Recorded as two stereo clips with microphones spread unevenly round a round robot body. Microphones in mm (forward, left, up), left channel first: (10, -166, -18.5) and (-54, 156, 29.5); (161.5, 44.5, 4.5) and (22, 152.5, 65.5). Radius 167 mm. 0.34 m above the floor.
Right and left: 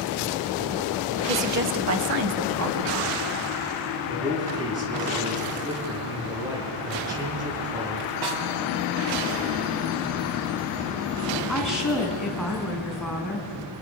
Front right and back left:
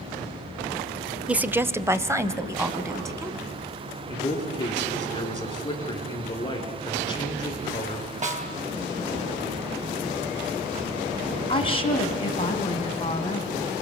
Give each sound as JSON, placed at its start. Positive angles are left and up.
{"t": 1.3, "sound": "a woman speaking", "azimuth_deg": 25, "distance_m": 0.8}
{"t": 4.1, "sound": "a man speaking", "azimuth_deg": 20, "distance_m": 5.5}
{"t": 8.2, "sound": "a snare drum", "azimuth_deg": 90, "distance_m": 3.0}
{"t": 11.5, "sound": "a woman speaking", "azimuth_deg": 10, "distance_m": 3.5}